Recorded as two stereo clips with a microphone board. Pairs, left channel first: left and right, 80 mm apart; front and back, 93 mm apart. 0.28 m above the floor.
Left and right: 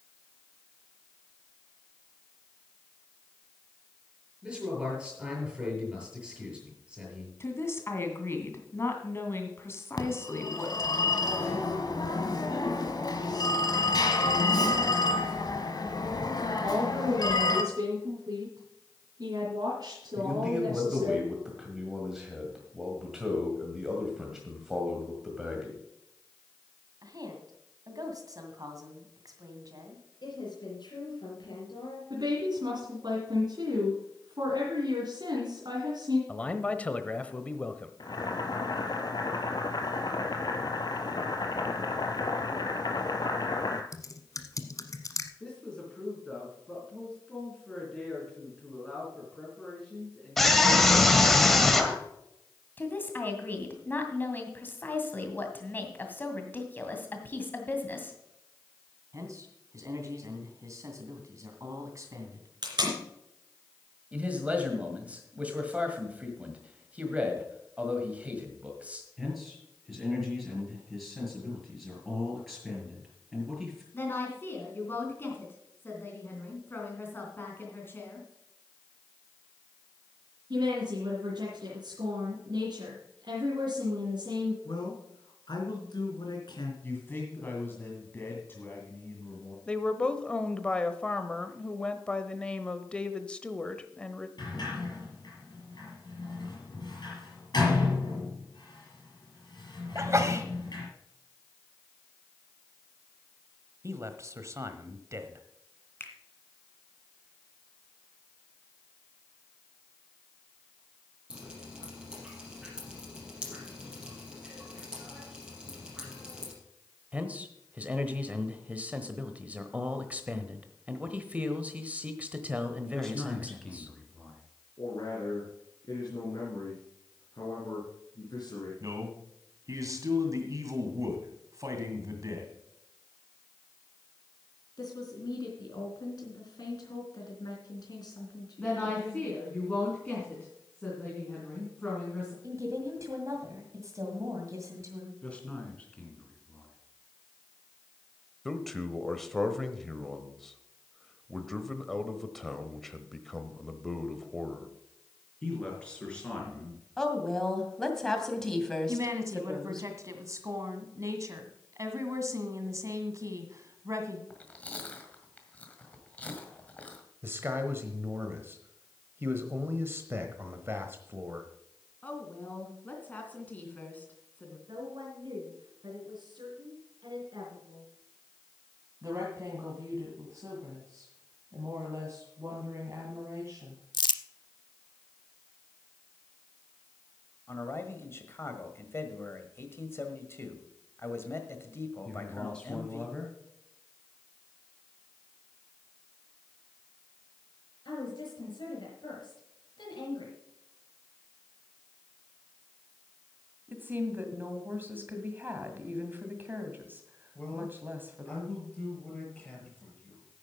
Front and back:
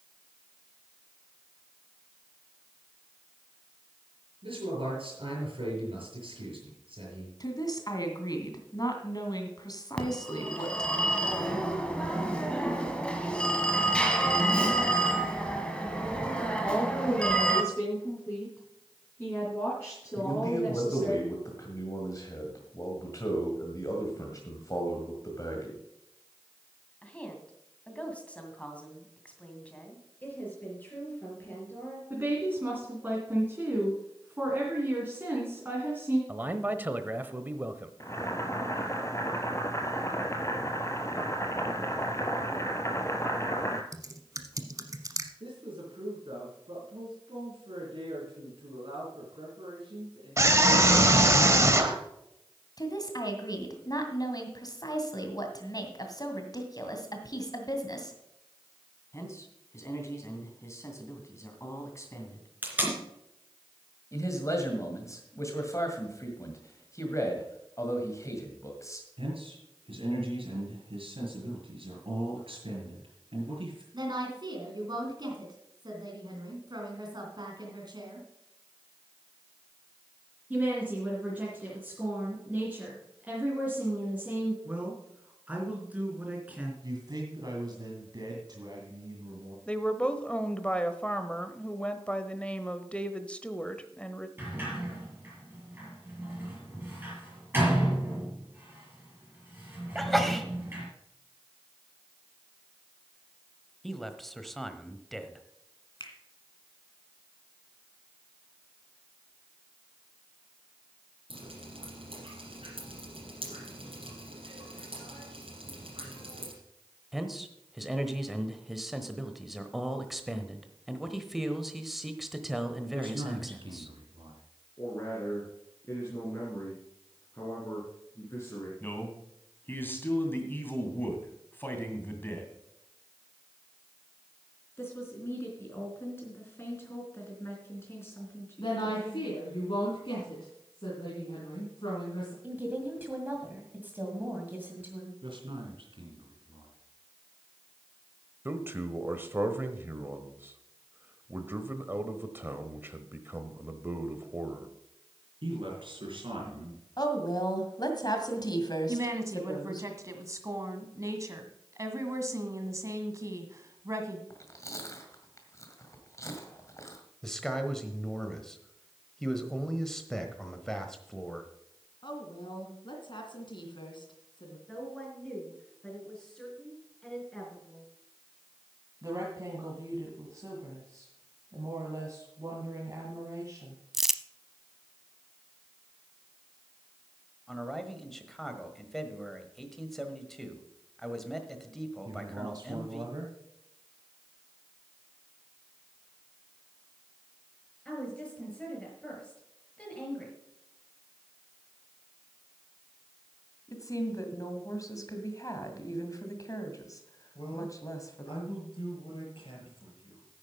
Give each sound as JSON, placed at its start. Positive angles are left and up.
{"t": 4.4, "sound": "a man speaking", "azimuth_deg": -170, "distance_m": 6.5}
{"t": 7.4, "sound": "a woman speaking", "azimuth_deg": 35, "distance_m": 2.0}
{"t": 10.0, "sound": "a phone ringing", "azimuth_deg": 75, "distance_m": 1.6}
{"t": 16.6, "sound": "a woman speaking", "azimuth_deg": -70, "distance_m": 3.5}
{"t": 20.2, "sound": "a man speaking", "azimuth_deg": -10, "distance_m": 1.9}
{"t": 27.0, "sound": "a woman speaking", "azimuth_deg": -70, "distance_m": 2.0}
{"t": 30.2, "sound": "a woman speaking", "azimuth_deg": 70, "distance_m": 4.5}
{"t": 32.1, "sound": "a woman speaking", "azimuth_deg": -110, "distance_m": 3.0}
{"t": 36.3, "sound": "a man speaking", "azimuth_deg": 140, "distance_m": 0.9}
{"t": 38.0, "sound": "boiling", "azimuth_deg": 55, "distance_m": 1.1}
{"t": 43.9, "sound": "typing on a keyboard", "azimuth_deg": 130, "distance_m": 1.0}
{"t": 45.4, "sound": "a man speaking", "azimuth_deg": 170, "distance_m": 4.0}
{"t": 50.4, "sound": "a scream", "azimuth_deg": 175, "distance_m": 1.7}
{"t": 52.8, "sound": "a woman speaking", "azimuth_deg": 30, "distance_m": 2.0}
{"t": 59.1, "sound": "a man speaking", "azimuth_deg": -50, "distance_m": 2.5}
{"t": 62.6, "sound": "tape being pulled", "azimuth_deg": -110, "distance_m": 3.5}
{"t": 64.1, "sound": "a man speaking", "azimuth_deg": -25, "distance_m": 2.0}
{"t": 69.2, "sound": "a man speaking", "azimuth_deg": 180, "distance_m": 6.0}
{"t": 73.9, "sound": "a woman speaking", "azimuth_deg": 150, "distance_m": 3.5}
{"t": 80.5, "sound": "a woman speaking", "azimuth_deg": -105, "distance_m": 3.0}
{"t": 84.7, "sound": "a man speaking", "azimuth_deg": 105, "distance_m": 3.5}
{"t": 86.8, "sound": "a man speaking", "azimuth_deg": 145, "distance_m": 2.5}
{"t": 89.7, "sound": "a woman speaking", "azimuth_deg": 45, "distance_m": 0.9}
{"t": 94.4, "sound": "a sliding door", "azimuth_deg": 115, "distance_m": 6.0}
{"t": 100.0, "sound": "a sneeze", "azimuth_deg": -85, "distance_m": 1.5}
{"t": 103.8, "sound": "a man speaking", "azimuth_deg": -85, "distance_m": 1.1}
{"t": 106.0, "sound": "a finger snap", "azimuth_deg": 30, "distance_m": 2.0}
{"t": 111.3, "sound": "dripping", "azimuth_deg": -170, "distance_m": 5.0}
{"t": 117.1, "sound": "a man speaking", "azimuth_deg": -95, "distance_m": 1.1}
{"t": 122.9, "sound": "a man speaking", "azimuth_deg": 170, "distance_m": 3.5}
{"t": 124.8, "sound": "a man speaking", "azimuth_deg": 60, "distance_m": 3.0}
{"t": 128.8, "sound": "a man speaking", "azimuth_deg": -60, "distance_m": 2.5}
{"t": 134.8, "sound": "a woman speaking", "azimuth_deg": 60, "distance_m": 4.0}
{"t": 138.6, "sound": "a woman speaking", "azimuth_deg": 15, "distance_m": 3.5}
{"t": 142.4, "sound": "a woman speaking", "azimuth_deg": -115, "distance_m": 2.0}
{"t": 145.2, "sound": "a man speaking", "azimuth_deg": 165, "distance_m": 3.0}
{"t": 148.4, "sound": "a man speaking", "azimuth_deg": 170, "distance_m": 1.1}
{"t": 155.4, "sound": "a man speaking", "azimuth_deg": 165, "distance_m": 4.5}
{"t": 157.0, "sound": "a woman speaking", "azimuth_deg": 10, "distance_m": 2.0}
{"t": 158.9, "sound": "a woman speaking", "azimuth_deg": -130, "distance_m": 1.7}
{"t": 164.3, "sound": "chewing", "azimuth_deg": 30, "distance_m": 1.8}
{"t": 167.2, "sound": "a man speaking", "azimuth_deg": -75, "distance_m": 1.1}
{"t": 172.0, "sound": "a woman speaking", "azimuth_deg": 20, "distance_m": 2.5}
{"t": 174.7, "sound": "a woman speaking", "azimuth_deg": -80, "distance_m": 4.5}
{"t": 179.0, "sound": "a woman speaking", "azimuth_deg": -135, "distance_m": 2.5}
{"t": 183.9, "sound": "crumpling", "azimuth_deg": 95, "distance_m": 0.5}
{"t": 187.5, "sound": "a man speaking", "azimuth_deg": 80, "distance_m": 1.5}
{"t": 192.1, "sound": "a man speaking", "azimuth_deg": 165, "distance_m": 1.3}
{"t": 197.8, "sound": "a woman speaking", "azimuth_deg": 75, "distance_m": 5.5}
{"t": 203.7, "sound": "a woman speaking", "azimuth_deg": -35, "distance_m": 2.0}
{"t": 207.3, "sound": "a man speaking", "azimuth_deg": 20, "distance_m": 6.0}